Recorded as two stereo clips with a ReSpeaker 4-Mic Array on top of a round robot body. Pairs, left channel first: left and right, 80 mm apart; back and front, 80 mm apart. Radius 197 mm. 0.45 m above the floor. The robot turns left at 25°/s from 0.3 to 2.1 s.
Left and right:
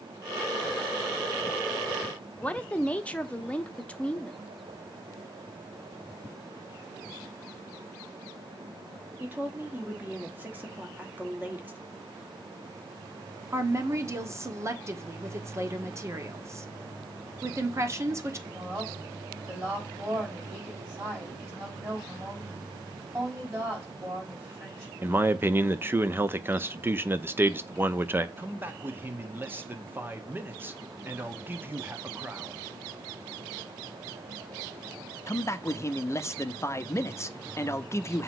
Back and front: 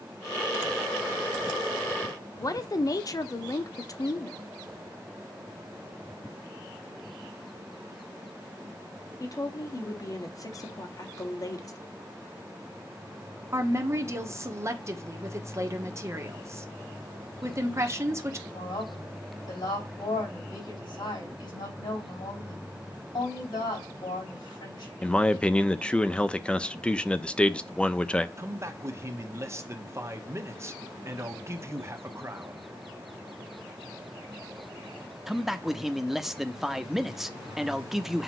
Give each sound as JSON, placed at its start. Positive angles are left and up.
{"t": 2.4, "sound": "a woman speaking", "azimuth_deg": 160, "distance_m": 1.0}
{"t": 9.2, "sound": "a woman speaking", "azimuth_deg": -150, "distance_m": 2.0}
{"t": 13.5, "sound": "a woman speaking", "azimuth_deg": -45, "distance_m": 1.4}
{"t": 18.5, "sound": "a woman speaking", "azimuth_deg": -155, "distance_m": 5.5}
{"t": 25.0, "sound": "a man speaking", "azimuth_deg": -115, "distance_m": 0.8}
{"t": 28.4, "sound": "a man speaking", "azimuth_deg": -35, "distance_m": 1.4}
{"t": 35.3, "sound": "a man speaking", "azimuth_deg": 85, "distance_m": 0.9}